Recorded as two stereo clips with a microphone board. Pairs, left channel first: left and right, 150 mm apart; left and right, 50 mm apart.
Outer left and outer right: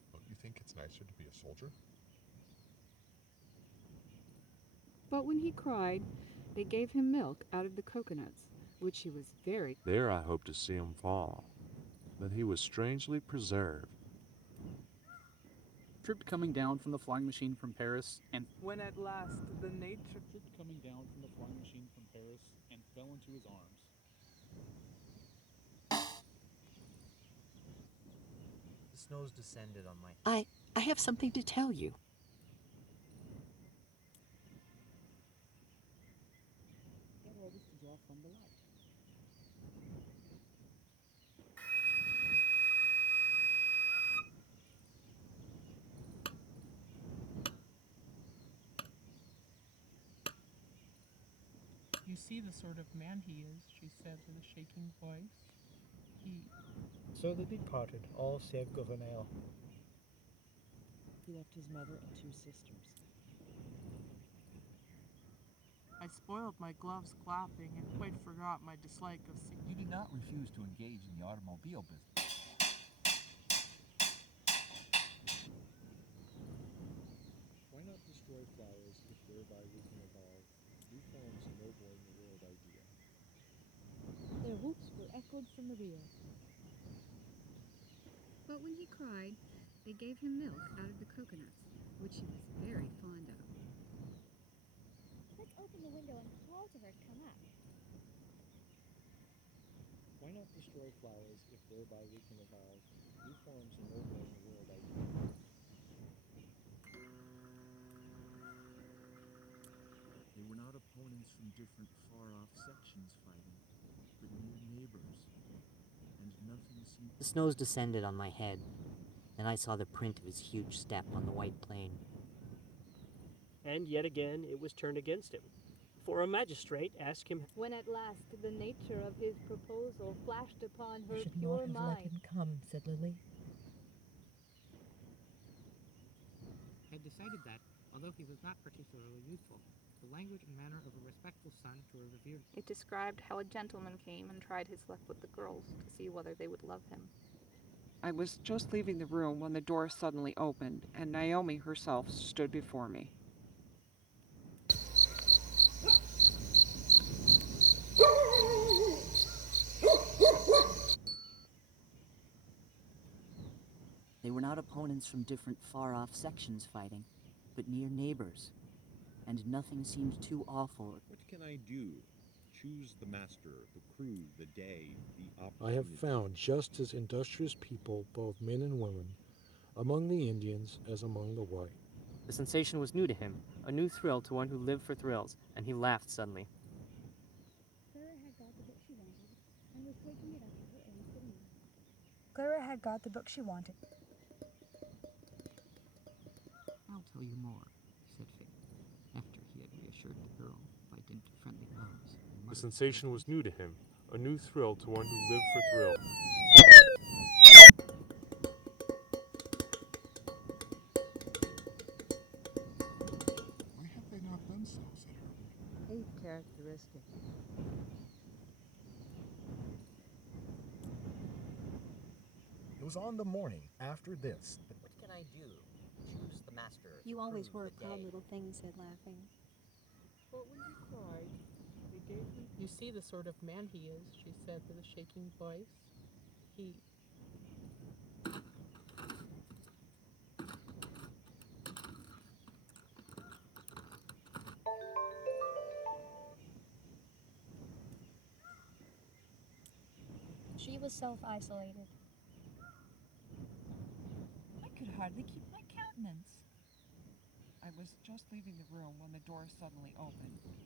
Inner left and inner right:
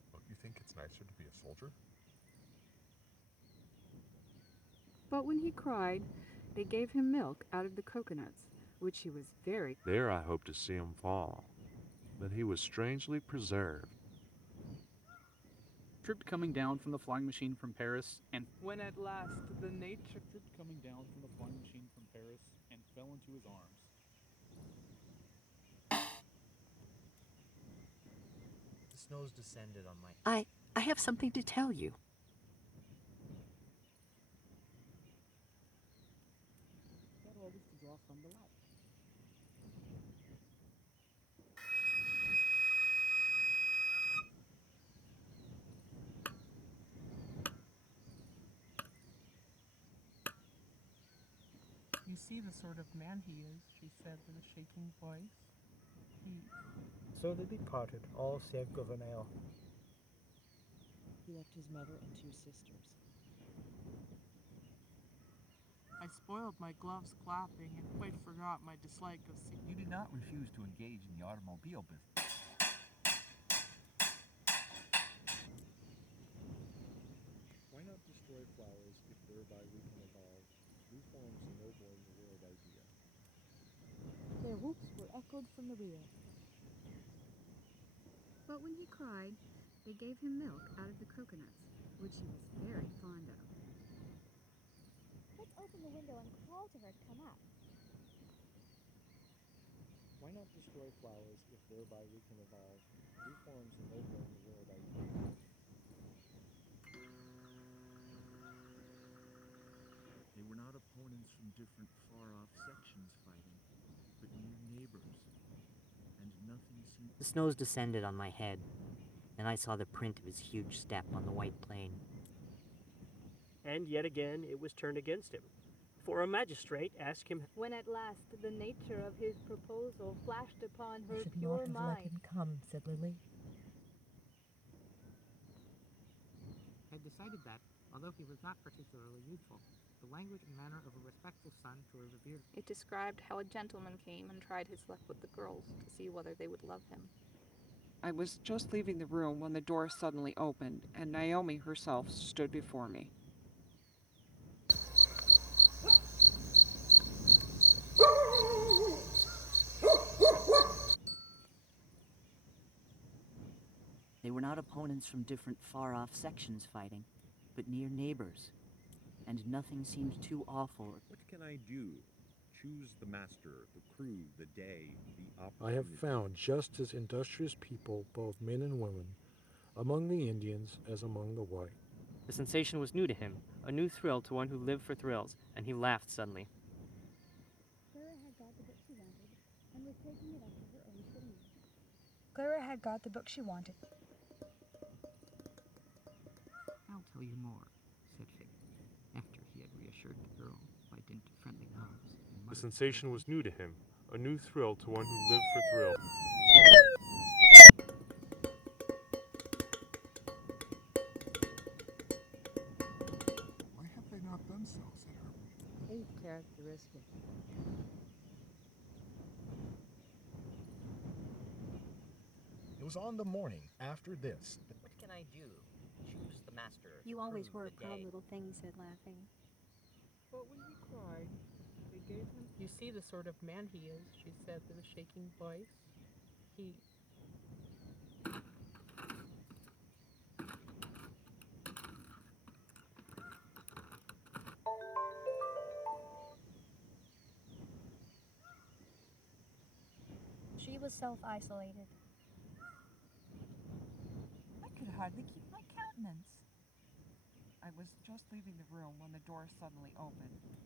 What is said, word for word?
Don't you think it's nicer to be a soldier? But when he cried, they gave him milk out of the coconuts, which he was very... There I hoped to see him fall, but he was strangely preserved. Trip coming down from the flying machine from Paris, and when at last the nature... Trip coming down from the flying machine from Paris, and fell into his arms. The snows descended on my... I, I have something to tell you. That all was to draw from the light. You see the sort of man he is, she said with a shaking voice. He... So they departed, all save Gouvernail. He left his mother and two sisters. I spoiled my gloves clapping and quite forgot my dislike of sea. You did not refuse to engage in the automobile business. Why not destroy flowers if thereby we can evolve new forms ennobling the world idea? Their whoops were echoed from the rear. But when he cried, they gave him milk out of the coconuts, which he was very fond of. Let's open the window and call to her to come up. Why not destroy flowers if thereby we can evolve new forms ennobling the world idea? They were not opponents from different far-off sections fighting, but near neighbors. And nothing seemed... The snows descended on my head, and I saw the print of his huge step on the white plain. And yet again it was turned against him, for a magistrate asked him... When at last the nature of his proposal flashed upon her pure mind... You should not have let him come, said Lily. I had decided that, although he was not particularly youthful, the language and manner of a respectful son to a revered... It described how a gentleman came and tried his luck with the girls to see whether they would love him. I was just leaving the room when the door suddenly opened, and Naomi herself stood before me. They were not opponents from different far-off sections fighting, but near neighbors. And nothing seemed too awful. What can I do? Choose the master, the crew, the day, the opportunity. I have found just as industrious people, both men and women, among the Indians as among the white. The sensation was new to him, a new thrill to one who lived for thrills, and he laughed suddenly. Clara had got the book she wanted, and was taking it up to her own sitting room. Clara had got the book she wanted. I'll tell you more, said Faith, after he had reassured the girl by dint of friendly nods. The sensation was new to him, a new thrill to one who lived for thrill. Why have they not done so, said Herbie? Eighth characteristic. It was on the morning after this. What can I do? Choose the master. You always were a proud little thing, said laughing. But when he cried, they gave him... You see the sort of man he is, she said with a shaking voice. He... She was self-isolated. I could hardly keep my countenance. I was just leaving the room when the door suddenly opened,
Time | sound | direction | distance
0.1 | a man speaking | 60° right (ahead or behind) | ?
5.1 | a woman speaking | 45° left (ahead or behind) | ?
9.8 | a man speaking | 35° right (ahead or behind) | ?
16.0 | a man speaking | 30° right (ahead or behind) | ?
18.6 | a woman speaking | 20° left (ahead or behind) | ?
20.3 | a man speaking | 40° left (ahead or behind) | ?
25.9 | a snare drum | 30° left (ahead or behind) | ?
28.9 | a man speaking | centre (ahead or behind) | ?
30.2 | a woman speaking | 40° left (ahead or behind) | ?
37.2 | a man speaking | 80° right | ?
41.6 | a flute | 10° left (ahead or behind) | ?
46.2 | a clunk | 40° left (ahead or behind) | ?
52.1 | a woman speaking | 70° right (ahead or behind) | ?
57.1 | a man speaking | 65° left (ahead or behind) | ?
61.3 | a woman speaking | 5° left (ahead or behind) | ?
66.0 | a woman speaking | centre (ahead or behind) | ?
69.7 | a man speaking | 35° right (ahead or behind) | ?
72.2 | hammering | 50° left (ahead or behind) | ?
77.7 | a man speaking | 40° left (ahead or behind) | ?
84.4 | a woman speaking | 80° right | ?
88.5 | a woman speaking | 75° right (ahead or behind) | ?
95.4 | a woman speaking | 75° left (ahead or behind) | ?
100.2 | a man speaking | 65° left (ahead or behind) | ?
106.8 | a microwave | 15° right (ahead or behind) | ?
110.3 | a man speaking | 35° left (ahead or behind) | ?
117.2 | a man speaking | 35° left (ahead or behind) | ?
123.6 | a man speaking | 40° left (ahead or behind) | ?
127.6 | a woman speaking | 40° left (ahead or behind) | ?
131.1 | a woman speaking | 65° right (ahead or behind) | ?
136.9 | a man speaking | 75° left (ahead or behind) | ?
142.5 | a woman speaking | 5° left (ahead or behind) | ?
148.0 | a woman speaking | 5° left (ahead or behind) | ?
154.7 | a dog barking | 60° right (ahead or behind) | ?
161.1 | a bell | 80° right | ?
164.2 | a man speaking | 30° right (ahead or behind) | ?
171.1 | a man speaking | 50° right (ahead or behind) | ?
175.6 | a man speaking | 40° right (ahead or behind) | ?
182.3 | a man speaking | 25° left (ahead or behind) | ?
187.9 | a woman speaking | 75° left (ahead or behind) | ?
192.3 | a woman speaking | 20° left (ahead or behind) | ?
193.8 | dishes clattering | 70° right (ahead or behind) | ?
196.9 | a man speaking | 35° right (ahead or behind) | ?
202.5 | a man speaking | 30° left (ahead or behind) | ?
204.9 | a fire alarm | 70° right (ahead or behind) | ?
207.8 | dishes clattering | 30° left (ahead or behind) | ?
213.7 | a man speaking | 60° left (ahead or behind) | ?
215.9 | a man speaking | 5° left (ahead or behind) | ?
222.8 | a man speaking | 20° left (ahead or behind) | ?
224.8 | a man speaking | 25° left (ahead or behind) | ?
227.1 | a woman speaking | 35° right (ahead or behind) | ?
230.3 | a woman speaking | 45° left (ahead or behind) | ?
232.6 | a woman speaking | 35° right (ahead or behind) | ?
238.2 | a clunk | 30° left (ahead or behind) | ?
244.7 | a ringtone | 65° left (ahead or behind) | ?
250.6 | a woman speaking | 40° right (ahead or behind) | ?
254.6 | a woman speaking | 65° right (ahead or behind) | ?
257.6 | a woman speaking | 55° right (ahead or behind) | ?